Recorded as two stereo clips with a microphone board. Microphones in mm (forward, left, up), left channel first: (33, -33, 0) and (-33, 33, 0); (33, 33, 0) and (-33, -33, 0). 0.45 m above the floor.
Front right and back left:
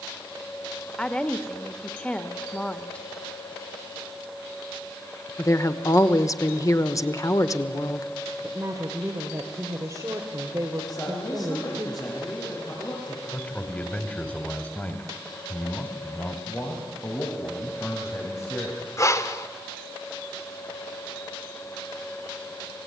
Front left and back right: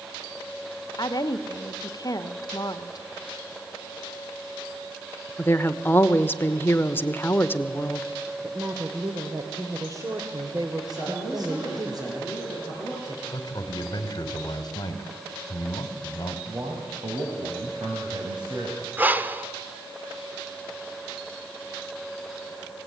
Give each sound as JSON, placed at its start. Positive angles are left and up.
{"t": 1.0, "sound": "a woman speaking", "azimuth_deg": 30, "distance_m": 1.1}
{"t": 5.4, "sound": "a woman speaking", "azimuth_deg": -10, "distance_m": 1.1}
{"t": 8.4, "sound": "a woman speaking", "azimuth_deg": -175, "distance_m": 2.0}
{"t": 10.9, "sound": "a man speaking", "azimuth_deg": -90, "distance_m": 7.5}
{"t": 13.3, "sound": "a man speaking", "azimuth_deg": 25, "distance_m": 2.0}
{"t": 16.5, "sound": "a man speaking", "azimuth_deg": -100, "distance_m": 4.0}
{"t": 19.0, "sound": "breathing", "azimuth_deg": -75, "distance_m": 0.8}